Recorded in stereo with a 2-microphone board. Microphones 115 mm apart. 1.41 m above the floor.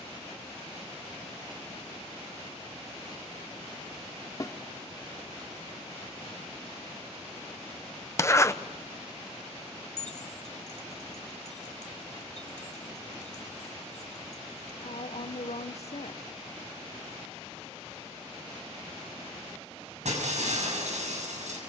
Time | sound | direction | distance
4.4 | a snare drum | 30° left (ahead or behind) | 1.6 m
8.2 | a zipper | 25° left (ahead or behind) | 0.9 m
10.0 | keys jangling | 80° left | 2.5 m
14.8 | a woman speaking | 70° left (ahead or behind) | 1.1 m
20.1 | breaking glass | 80° right | 7 m